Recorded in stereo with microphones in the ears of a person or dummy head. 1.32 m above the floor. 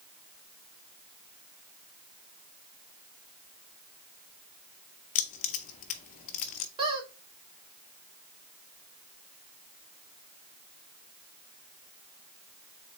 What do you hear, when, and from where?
5.2 s keys jangling: 35° left (ahead or behind), 0.6 m
6.8 s a squeak: 25° right (ahead or behind), 1.6 m